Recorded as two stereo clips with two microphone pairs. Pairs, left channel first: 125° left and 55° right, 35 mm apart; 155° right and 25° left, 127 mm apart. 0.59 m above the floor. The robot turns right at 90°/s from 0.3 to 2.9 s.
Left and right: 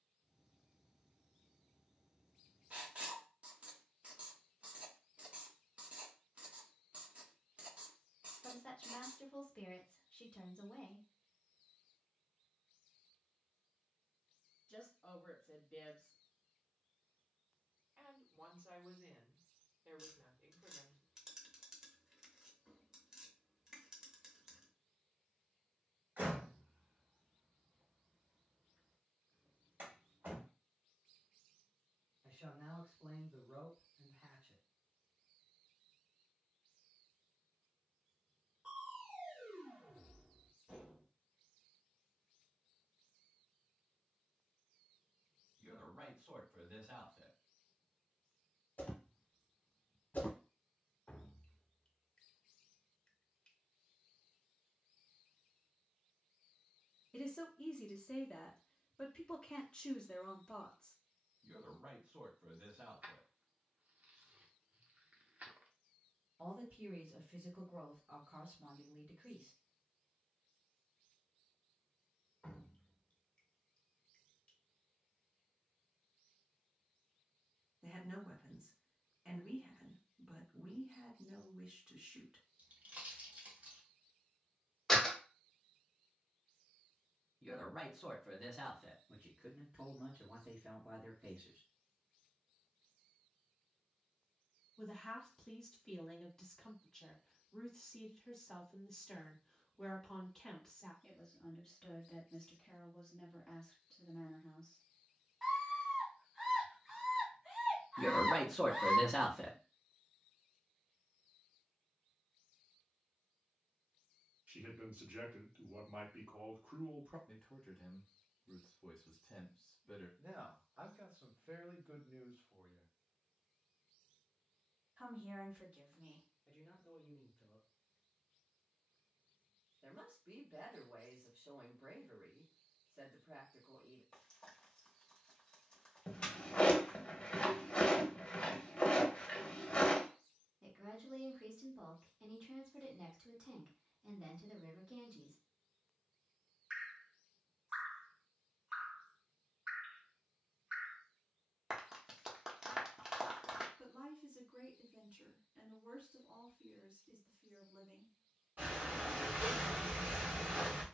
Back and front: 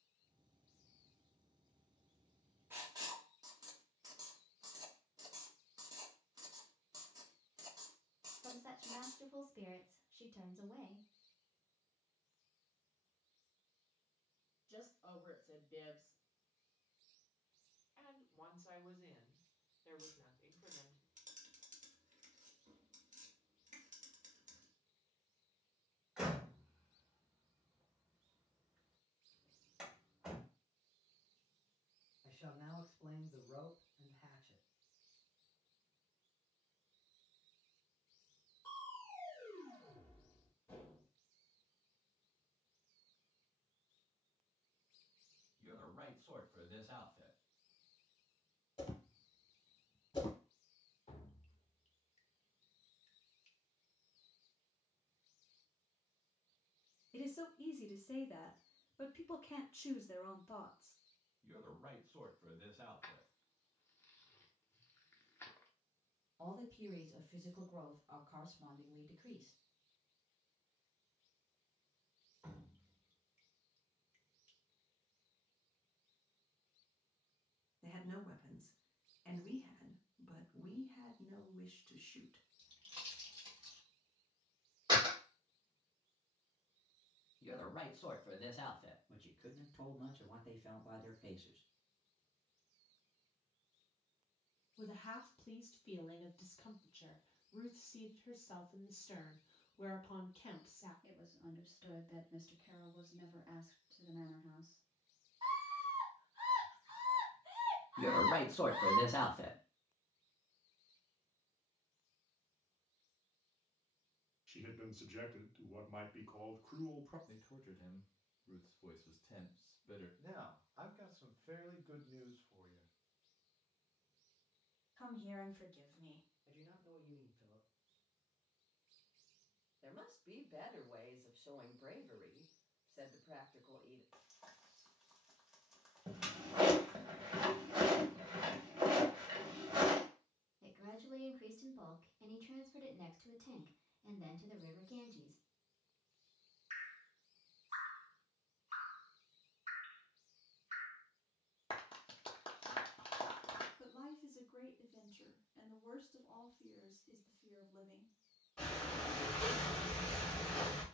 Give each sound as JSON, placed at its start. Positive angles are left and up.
{"t": 2.7, "sound": "writing", "azimuth_deg": -45, "distance_m": 0.6}
{"t": 8.4, "sound": "a woman speaking", "azimuth_deg": 85, "distance_m": 0.8}
{"t": 14.7, "sound": "a woman speaking", "azimuth_deg": 160, "distance_m": 1.4}
{"t": 18.0, "sound": "a woman speaking", "azimuth_deg": -85, "distance_m": 1.3}
{"t": 20.0, "sound": "tapping", "azimuth_deg": 15, "distance_m": 0.7}
{"t": 26.2, "sound": "a door slam", "azimuth_deg": -60, "distance_m": 1.0}
{"t": 32.2, "sound": "a man speaking", "azimuth_deg": -55, "distance_m": 1.6}
{"t": 38.6, "sound": "crushing", "azimuth_deg": -95, "distance_m": 1.8}
{"t": 45.6, "sound": "a man speaking", "azimuth_deg": -40, "distance_m": 1.8}
{"t": 48.8, "sound": "a whoosh", "azimuth_deg": 160, "distance_m": 1.0}
{"t": 51.1, "sound": "dripping", "azimuth_deg": 180, "distance_m": 0.5}
{"t": 57.1, "sound": "a woman speaking", "azimuth_deg": 160, "distance_m": 0.6}
{"t": 61.4, "sound": "a man speaking", "azimuth_deg": -50, "distance_m": 0.8}
{"t": 63.0, "sound": "keys jangling", "azimuth_deg": -90, "distance_m": 0.6}
{"t": 66.4, "sound": "a woman speaking", "azimuth_deg": -35, "distance_m": 1.9}
{"t": 72.4, "sound": "dripping", "azimuth_deg": 90, "distance_m": 0.7}
{"t": 77.8, "sound": "a woman speaking", "azimuth_deg": -90, "distance_m": 1.2}
{"t": 82.6, "sound": "a pop", "azimuth_deg": -20, "distance_m": 1.0}
{"t": 84.9, "sound": "a door slam", "azimuth_deg": 50, "distance_m": 0.9}
{"t": 87.4, "sound": "a man speaking", "azimuth_deg": -140, "distance_m": 1.0}
{"t": 89.1, "sound": "a man speaking", "azimuth_deg": -60, "distance_m": 1.3}
{"t": 94.8, "sound": "a woman speaking", "azimuth_deg": -165, "distance_m": 1.0}
{"t": 101.0, "sound": "a woman speaking", "azimuth_deg": 55, "distance_m": 1.5}
{"t": 105.4, "sound": "a scream", "azimuth_deg": 10, "distance_m": 1.4}
{"t": 108.0, "sound": "a man speaking", "azimuth_deg": -140, "distance_m": 0.6}
{"t": 114.5, "sound": "a man speaking", "azimuth_deg": -60, "distance_m": 1.2}
{"t": 117.3, "sound": "a man speaking", "azimuth_deg": -160, "distance_m": 0.9}
{"t": 120.2, "sound": "a man speaking", "azimuth_deg": -35, "distance_m": 1.1}
{"t": 125.0, "sound": "a woman speaking", "azimuth_deg": -90, "distance_m": 1.7}
{"t": 126.5, "sound": "a man speaking", "azimuth_deg": 70, "distance_m": 1.3}
{"t": 129.8, "sound": "a woman speaking", "azimuth_deg": -50, "distance_m": 1.4}
{"t": 134.1, "sound": "frying", "azimuth_deg": 105, "distance_m": 1.1}
{"t": 136.1, "sound": "a drawer", "azimuth_deg": 70, "distance_m": 0.5}
{"t": 140.6, "sound": "a woman speaking", "azimuth_deg": -15, "distance_m": 1.2}
{"t": 146.7, "sound": "dripping", "azimuth_deg": 0, "distance_m": 0.8}
{"t": 151.7, "sound": "a clap", "azimuth_deg": -125, "distance_m": 0.6}
{"t": 153.8, "sound": "a woman speaking", "azimuth_deg": -95, "distance_m": 2.0}
{"t": 158.6, "sound": "breathing", "azimuth_deg": -75, "distance_m": 1.5}